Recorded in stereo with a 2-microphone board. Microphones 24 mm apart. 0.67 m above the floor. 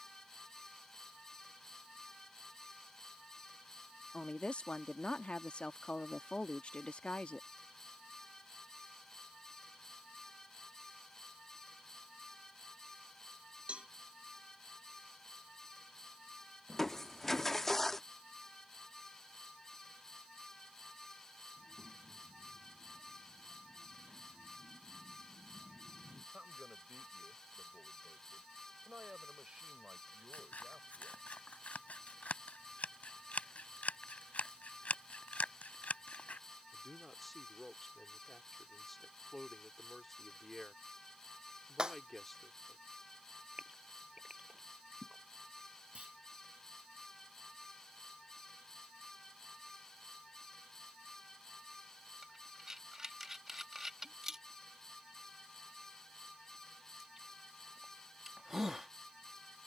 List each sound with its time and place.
4.1 s a woman speaking: 50° left (ahead or behind)
13.7 s a cowbell: 55° right (ahead or behind)
16.7 s crushing: 15° left (ahead or behind)
21.6 s a child speaking: 40° right (ahead or behind)
26.3 s a man speaking: 45° right (ahead or behind)
30.3 s scissors: 80° left
36.7 s a man speaking: 5° left (ahead or behind)
41.8 s breaking glass: 30° right (ahead or behind)
43.6 s a gasp: 35° right (ahead or behind)
46.0 s a clunk: 65° right (ahead or behind)
52.2 s breathing: 20° right (ahead or behind)